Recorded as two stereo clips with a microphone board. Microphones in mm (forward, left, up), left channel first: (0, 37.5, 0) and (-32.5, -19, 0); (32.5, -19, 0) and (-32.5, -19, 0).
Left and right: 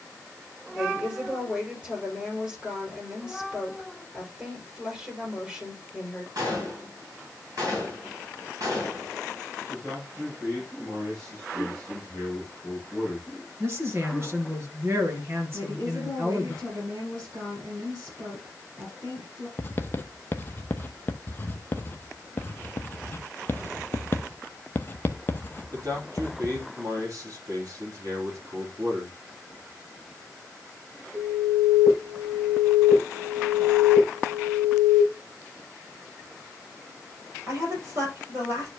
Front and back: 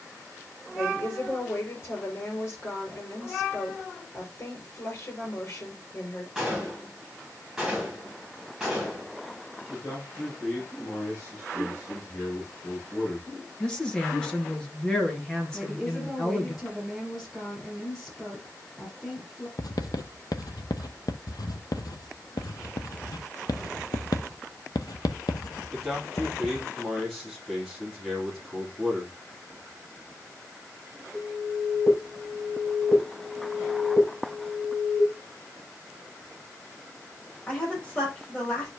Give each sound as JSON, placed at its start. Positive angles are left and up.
{"t": 0.8, "sound": "a woman speaking", "azimuth_deg": -45, "distance_m": 4.0}
{"t": 6.3, "sound": "a gunshot", "azimuth_deg": -95, "distance_m": 5.0}
{"t": 9.7, "sound": "a man speaking", "azimuth_deg": -70, "distance_m": 6.0}
{"t": 13.6, "sound": "a woman speaking", "azimuth_deg": -75, "distance_m": 2.0}
{"t": 15.5, "sound": "a woman speaking", "azimuth_deg": -95, "distance_m": 6.5}
{"t": 19.6, "sound": "writing", "azimuth_deg": 5, "distance_m": 0.7}
{"t": 25.7, "sound": "a man speaking", "azimuth_deg": -90, "distance_m": 4.0}
{"t": 31.1, "sound": "an alarm", "azimuth_deg": -60, "distance_m": 6.5}
{"t": 37.5, "sound": "a woman speaking", "azimuth_deg": -70, "distance_m": 5.5}